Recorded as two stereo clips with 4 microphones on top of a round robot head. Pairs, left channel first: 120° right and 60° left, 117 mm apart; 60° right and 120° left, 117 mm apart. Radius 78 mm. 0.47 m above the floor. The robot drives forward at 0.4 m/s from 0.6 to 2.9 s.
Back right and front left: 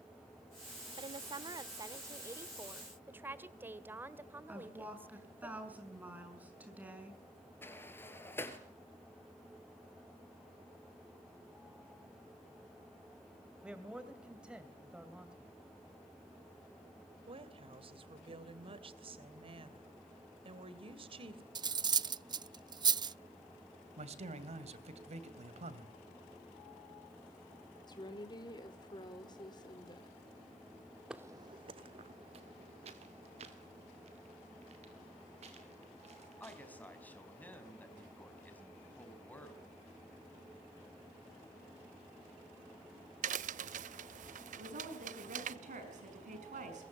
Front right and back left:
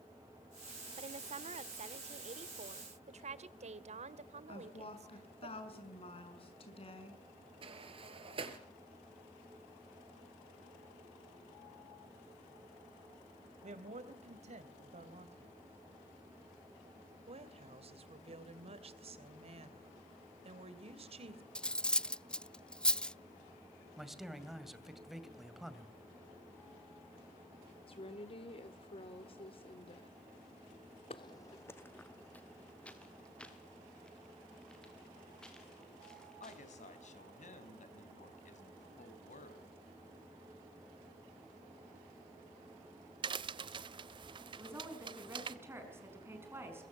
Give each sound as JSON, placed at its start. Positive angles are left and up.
{"t": 1.0, "sound": "a woman speaking", "azimuth_deg": 100, "distance_m": 1.4}
{"t": 4.5, "sound": "a woman speaking", "azimuth_deg": -20, "distance_m": 6.5}
{"t": 7.6, "sound": "a sliding door", "azimuth_deg": 165, "distance_m": 3.0}
{"t": 13.6, "sound": "a man speaking", "azimuth_deg": 140, "distance_m": 2.5}
{"t": 17.3, "sound": "a woman speaking", "azimuth_deg": 95, "distance_m": 2.5}
{"t": 21.6, "sound": "cutlery clinking", "azimuth_deg": 20, "distance_m": 0.6}
{"t": 24.0, "sound": "a man speaking", "azimuth_deg": 35, "distance_m": 2.5}
{"t": 27.9, "sound": "a woman speaking", "azimuth_deg": -80, "distance_m": 2.0}
{"t": 31.1, "sound": "footsteps", "azimuth_deg": -25, "distance_m": 0.6}
{"t": 36.4, "sound": "a woman speaking", "azimuth_deg": -45, "distance_m": 4.5}
{"t": 43.2, "sound": "a crack", "azimuth_deg": 70, "distance_m": 0.8}
{"t": 44.6, "sound": "a woman speaking", "azimuth_deg": 50, "distance_m": 6.5}